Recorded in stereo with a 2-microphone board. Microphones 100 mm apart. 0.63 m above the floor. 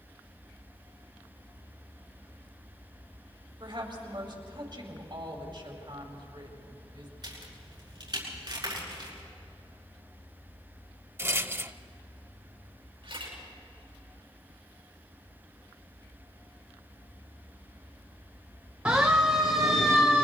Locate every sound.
3.6 s a woman speaking: 50° right (ahead or behind), 4 m
7.2 s a crack: 45° right (ahead or behind), 6.5 m
11.2 s a rattle: 25° right (ahead or behind), 0.5 m
13.0 s a camera shutter: 55° right (ahead or behind), 8 m
18.9 s a siren: 10° right (ahead or behind), 4.5 m; by 20.2 s 10° left (ahead or behind), 2.5 m